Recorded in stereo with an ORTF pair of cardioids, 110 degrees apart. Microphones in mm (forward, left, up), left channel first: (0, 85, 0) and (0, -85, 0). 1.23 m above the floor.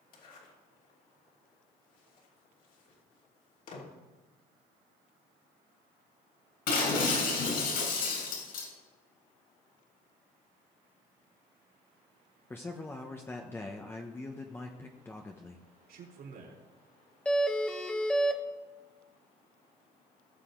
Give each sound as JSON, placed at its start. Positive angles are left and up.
{"t": 0.1, "sound": "a zipper", "azimuth_deg": 55, "distance_m": 3.0}
{"t": 6.7, "sound": "breaking glass", "azimuth_deg": 65, "distance_m": 5.5}
{"t": 12.5, "sound": "a man speaking", "azimuth_deg": 15, "distance_m": 1.1}
{"t": 15.9, "sound": "a man speaking", "azimuth_deg": -60, "distance_m": 4.0}
{"t": 17.2, "sound": "a doorbell", "azimuth_deg": 5, "distance_m": 1.4}